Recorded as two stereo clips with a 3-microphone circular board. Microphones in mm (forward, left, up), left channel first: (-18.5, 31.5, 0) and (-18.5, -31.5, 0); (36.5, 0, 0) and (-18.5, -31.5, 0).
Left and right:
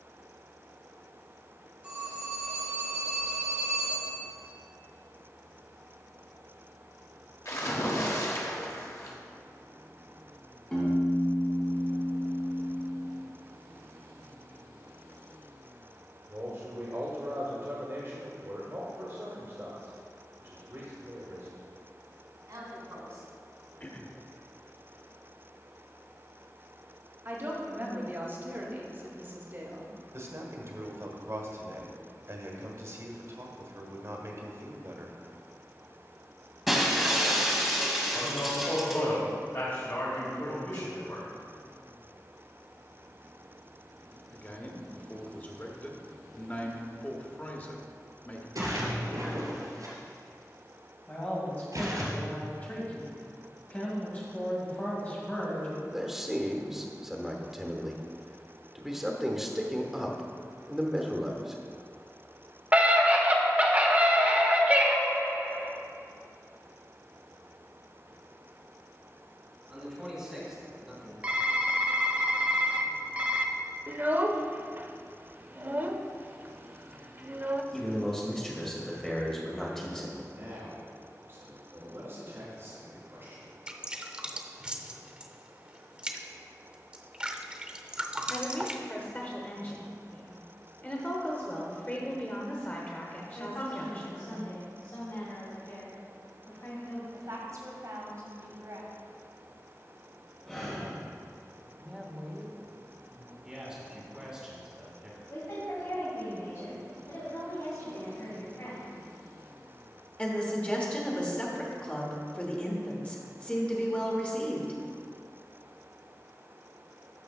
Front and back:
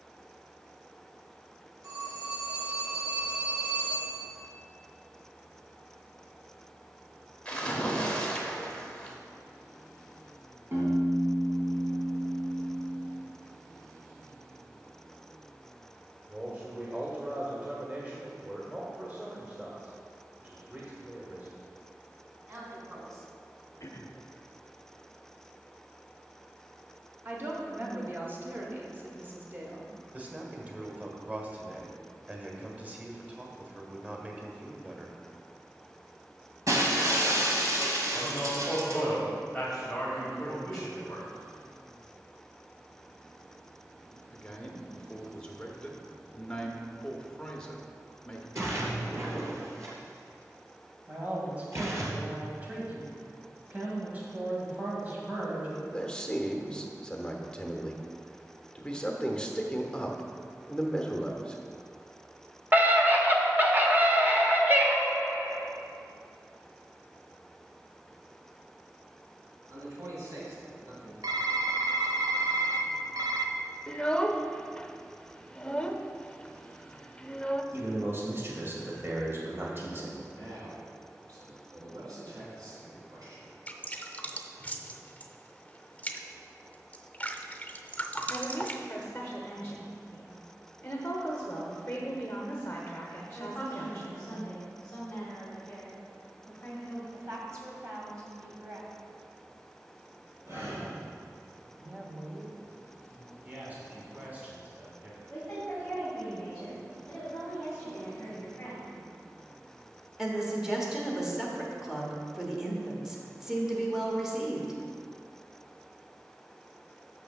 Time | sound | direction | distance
1.8 | a phone ringing | 165° right | 3 m
7.5 | a splash | 95° left | 1.2 m
10.7 | a piano | 165° left | 2.5 m
16.3 | a man speaking | 100° right | 1.5 m
22.5 | a woman speaking | 110° right | 3.5 m
23.8 | throat clearing | 35° left | 0.6 m
27.2 | a woman speaking | 120° right | 1.4 m
30.1 | a man speaking | 90° right | 1.5 m
36.7 | breaking glass | straight behind | 1.4 m
38.1 | a man speaking | 110° left | 2 m
44.3 | a man speaking | 90° left | 1.0 m
48.5 | a splash | 110° right | 2 m
51.1 | a man speaking | 150° left | 2.5 m
55.9 | a man speaking | 15° right | 0.8 m
62.7 | a scream | 130° right | 1.1 m
69.7 | a man speaking | 175° right | 3.5 m
71.2 | typing on a keyboard | 160° right | 0.6 m
73.9 | a child speaking | 40° right | 0.6 m
77.7 | a man speaking | 170° left | 1.9 m
80.3 | a man speaking | 140° right | 3.5 m
83.7 | dripping | 25° right | 0.6 m
88.3 | a woman speaking | 55° left | 1.0 m
93.4 | a woman speaking | 100° left | 2 m
97.1 | a woman speaking | 115° right | 2 m
100.5 | breathing | 170° left | 3 m
101.8 | a woman speaking | 165° left | 1.3 m
103.4 | a man speaking | 155° right | 1.5 m
105.3 | a woman speaking | 105° left | 3 m
110.2 | a woman speaking | 135° left | 1.5 m